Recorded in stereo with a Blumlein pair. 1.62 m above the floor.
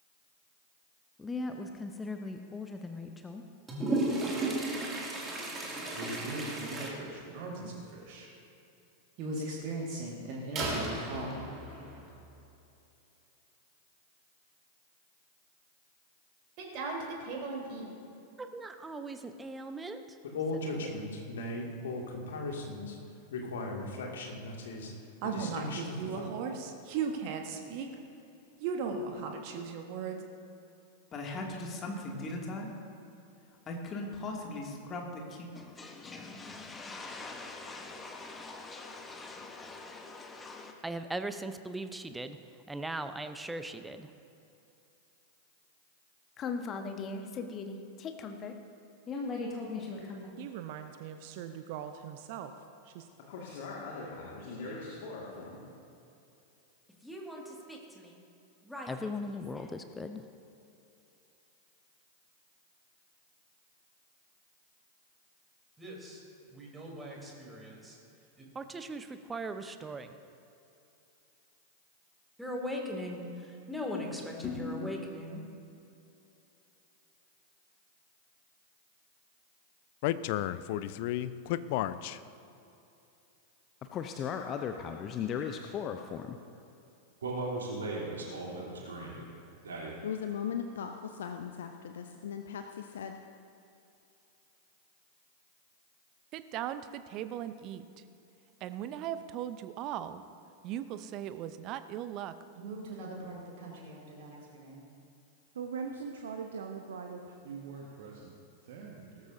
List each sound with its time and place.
1.2 s a woman speaking: 10° left, 0.8 m
3.7 s a toilet flushing: 15° right, 2.5 m
5.9 s a man speaking: 45° right, 4.5 m
9.2 s a man speaking: 40° right, 1.9 m
10.6 s a door slam: 30° right, 3.5 m
16.6 s a woman speaking: 40° right, 4 m
18.4 s a woman speaking: 15° right, 0.9 m
20.2 s a man speaking: 60° left, 2.5 m
25.2 s a woman speaking: 45° right, 1.3 m
31.1 s a man speaking: 25° left, 2.5 m
35.5 s a toilet flushing: 15° left, 1.2 m
40.8 s a woman speaking: 10° right, 0.8 m
46.4 s a woman speaking: 30° left, 1.3 m
49.1 s a woman speaking: 25° left, 2 m
50.4 s a woman speaking: 50° right, 0.7 m
53.2 s a man speaking: 55° left, 2 m
56.9 s a woman speaking: straight ahead, 2 m
58.9 s a woman speaking: 10° left, 0.6 m
65.8 s a man speaking: 15° right, 3.5 m
68.5 s a woman speaking: 15° right, 0.8 m
72.4 s a woman speaking: straight ahead, 2.5 m
74.4 s dishes clattering: 35° left, 2.5 m
80.0 s a man speaking: 50° left, 0.5 m
83.8 s a man speaking: 30° left, 0.7 m
87.2 s a man speaking: 65° right, 3 m
90.0 s a woman speaking: 60° left, 0.6 m
96.3 s a woman speaking: 40° right, 0.7 m
102.5 s a woman speaking: 50° right, 5 m
105.5 s a woman speaking: 65° right, 0.9 m
107.4 s a man speaking: 55° right, 1.5 m